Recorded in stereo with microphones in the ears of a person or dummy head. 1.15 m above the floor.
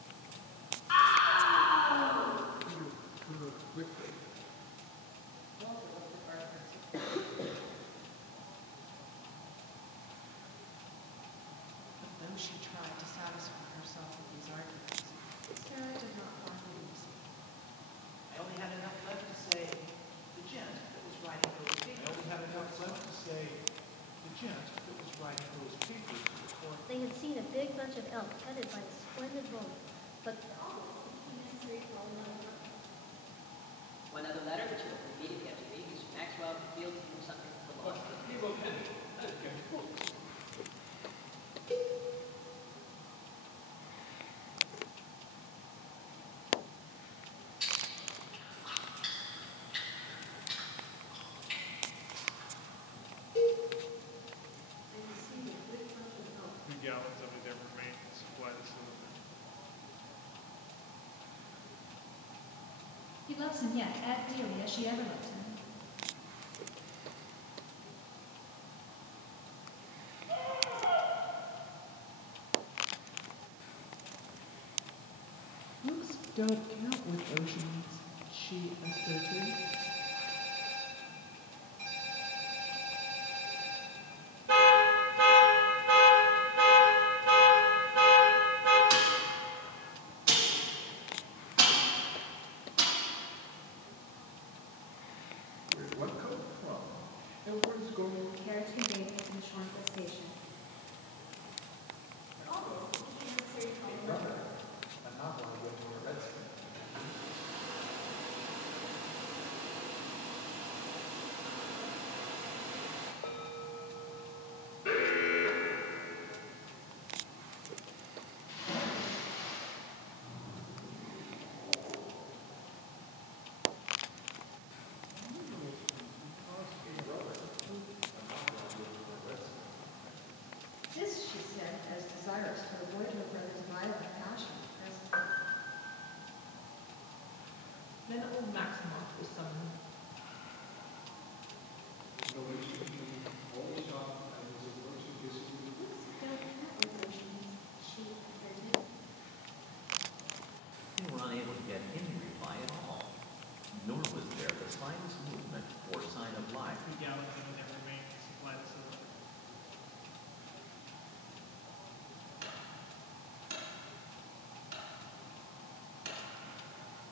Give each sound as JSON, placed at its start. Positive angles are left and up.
{"t": 0.9, "sound": "a scream", "side_deg": 80, "distance_m": 1.6}
{"t": 2.7, "sound": "a man speaking", "side_deg": 85, "distance_m": 3.5}
{"t": 5.6, "sound": "a woman speaking", "side_deg": -55, "distance_m": 1.0}
{"t": 6.9, "sound": "a cough", "side_deg": 15, "distance_m": 0.7}
{"t": 12.0, "sound": "a woman speaking", "side_deg": -25, "distance_m": 1.1}
{"t": 18.3, "sound": "a man speaking", "side_deg": 10, "distance_m": 2.0}
{"t": 22.0, "sound": "a man speaking", "side_deg": 30, "distance_m": 1.1}
{"t": 26.9, "sound": "a woman speaking", "side_deg": 0, "distance_m": 0.7}
{"t": 30.5, "sound": "a woman speaking", "side_deg": -60, "distance_m": 1.7}
{"t": 34.1, "sound": "a man speaking", "side_deg": 10, "distance_m": 1.6}
{"t": 37.8, "sound": "a man speaking", "side_deg": 50, "distance_m": 2.5}
{"t": 41.7, "sound": "a cowbell", "side_deg": 0, "distance_m": 0.8}
{"t": 47.6, "sound": "chewing", "side_deg": -5, "distance_m": 3.5}
{"t": 53.4, "sound": "a cowbell", "side_deg": 25, "distance_m": 1.8}
{"t": 54.9, "sound": "a woman speaking", "side_deg": -80, "distance_m": 2.0}
{"t": 56.7, "sound": "a man speaking", "side_deg": 70, "distance_m": 0.8}
{"t": 63.3, "sound": "a woman speaking", "side_deg": 30, "distance_m": 1.0}
{"t": 70.3, "sound": "a scream", "side_deg": -55, "distance_m": 3.5}
{"t": 75.8, "sound": "a woman speaking", "side_deg": 25, "distance_m": 0.6}
{"t": 78.8, "sound": "a ringtone", "side_deg": -45, "distance_m": 1.9}
{"t": 84.5, "sound": "an alarm", "side_deg": -60, "distance_m": 1.3}
{"t": 88.9, "sound": "a pop", "side_deg": -60, "distance_m": 2.0}
{"t": 95.7, "sound": "a man speaking", "side_deg": -50, "distance_m": 1.2}
{"t": 98.3, "sound": "a woman speaking", "side_deg": 45, "distance_m": 1.1}
{"t": 102.4, "sound": "a woman speaking", "side_deg": 55, "distance_m": 3.5}
{"t": 103.9, "sound": "a man speaking", "side_deg": 45, "distance_m": 3.5}
{"t": 106.7, "sound": "a hair dryer", "side_deg": -40, "distance_m": 1.0}
{"t": 113.2, "sound": "a bell", "side_deg": 55, "distance_m": 0.6}
{"t": 114.8, "sound": "an alarm", "side_deg": 50, "distance_m": 1.6}
{"t": 118.5, "sound": "a splash", "side_deg": 25, "distance_m": 3.5}
{"t": 120.2, "sound": "a splash", "side_deg": -5, "distance_m": 3.5}
{"t": 125.2, "sound": "a man speaking", "side_deg": -60, "distance_m": 0.8}
{"t": 126.8, "sound": "a man speaking", "side_deg": -40, "distance_m": 1.7}
{"t": 130.9, "sound": "a woman speaking", "side_deg": 65, "distance_m": 1.4}
{"t": 135.1, "sound": "a piano", "side_deg": 15, "distance_m": 1.0}
{"t": 138.1, "sound": "a woman speaking", "side_deg": 75, "distance_m": 1.5}
{"t": 142.2, "sound": "a man speaking", "side_deg": 35, "distance_m": 2.5}
{"t": 145.8, "sound": "a woman speaking", "side_deg": 65, "distance_m": 1.6}
{"t": 151.0, "sound": "a man speaking", "side_deg": -10, "distance_m": 1.1}
{"t": 156.8, "sound": "a man speaking", "side_deg": 85, "distance_m": 1.5}
{"t": 162.4, "sound": "a clunk", "side_deg": -70, "distance_m": 2.5}